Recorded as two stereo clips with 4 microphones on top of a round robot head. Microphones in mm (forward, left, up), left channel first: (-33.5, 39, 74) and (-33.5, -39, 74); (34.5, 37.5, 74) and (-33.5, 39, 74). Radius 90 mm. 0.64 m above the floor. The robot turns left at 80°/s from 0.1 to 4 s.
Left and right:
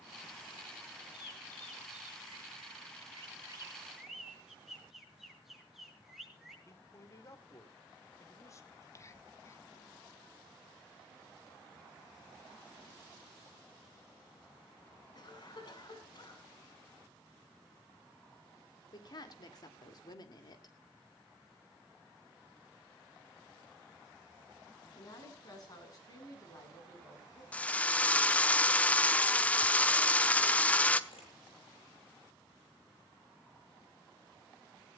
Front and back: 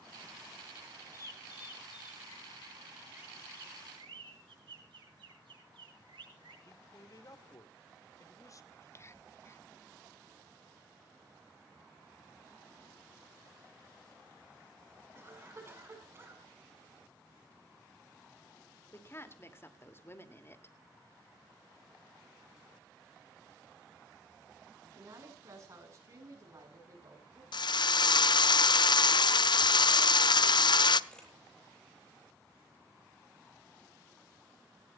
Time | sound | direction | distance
1.1 | a bird | 50° left | 6.5 m
6.7 | a man speaking | 35° left | 2 m
8.7 | whispering | 40° left | 1.4 m
15.2 | a cough | 120° left | 5.5 m
18.9 | a woman speaking | 55° left | 2.5 m
24.8 | a woman speaking | 130° left | 8.5 m
27.5 | a drill | 15° left | 0.7 m
31.1 | a camera shutter | 75° left | 8 m